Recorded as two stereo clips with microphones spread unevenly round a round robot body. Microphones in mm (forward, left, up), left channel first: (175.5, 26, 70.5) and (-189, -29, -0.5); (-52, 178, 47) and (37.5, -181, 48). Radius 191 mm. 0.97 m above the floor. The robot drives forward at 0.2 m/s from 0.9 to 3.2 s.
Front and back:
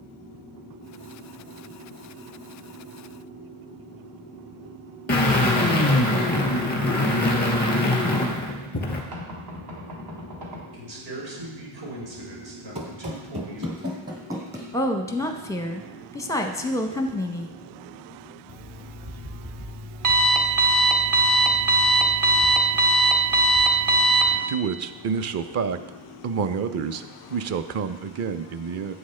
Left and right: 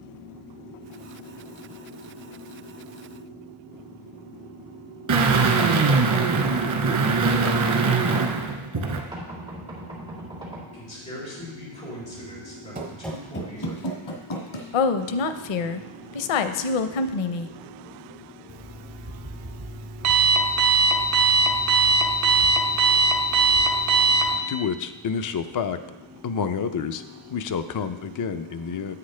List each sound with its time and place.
5.1 s a drill: 60° right, 1.2 m
9.1 s knocking: 155° right, 2 m
10.7 s a man speaking: 175° left, 3.5 m
12.8 s running footsteps: 95° right, 1.0 m; by 14.6 s 100° left, 2.5 m
14.7 s a woman speaking: 95° left, 0.7 m
18.5 s an alarm clock: 125° right, 1.0 m
24.5 s a man speaking: 145° left, 0.5 m